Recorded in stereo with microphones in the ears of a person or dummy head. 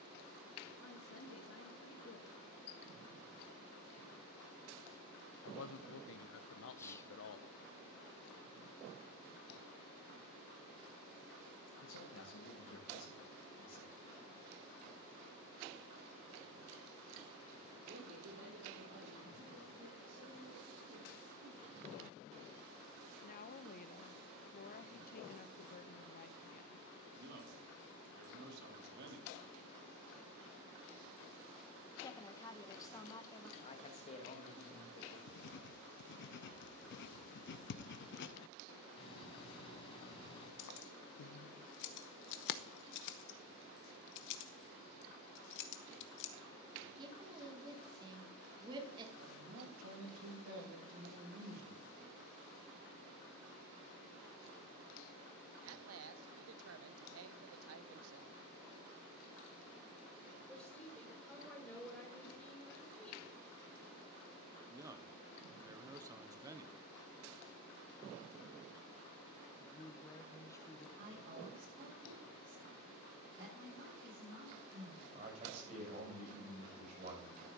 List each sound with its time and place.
0.8 s a woman speaking: 80° left, 1.7 m
2.7 s a squeak: 35° left (ahead or behind), 0.9 m
5.4 s a man speaking: 70° left (ahead or behind), 0.7 m
6.8 s whispering: 15° left (ahead or behind), 0.9 m
11.8 s a man speaking: 85° left, 1.7 m
17.9 s a woman speaking: 65° right (ahead or behind), 3.5 m
23.2 s a woman speaking: 45° left (ahead or behind), 0.7 m
27.1 s a man speaking: 60° right (ahead or behind), 3.5 m
32.0 s a woman speaking: 20° left (ahead or behind), 1.0 m
33.6 s a man speaking: 35° left (ahead or behind), 1.8 m
35.3 s writing: 60° left (ahead or behind), 0.7 m
39.0 s a hiss: 30° left (ahead or behind), 3 m
40.6 s keys jangling: 65° left (ahead or behind), 0.7 m
46.9 s a woman speaking: 20° right (ahead or behind), 1.8 m
49.2 s a man speaking: 75° right (ahead or behind), 3 m
55.6 s a man speaking: 80° right, 0.8 m
60.5 s a woman speaking: 5° left (ahead or behind), 4 m
64.7 s a man speaking: 15° right (ahead or behind), 0.8 m
69.6 s a man speaking: 15° left (ahead or behind), 0.9 m
71.0 s a woman speaking: 60° right (ahead or behind), 5.5 m
75.1 s a man speaking: 40° right (ahead or behind), 7.5 m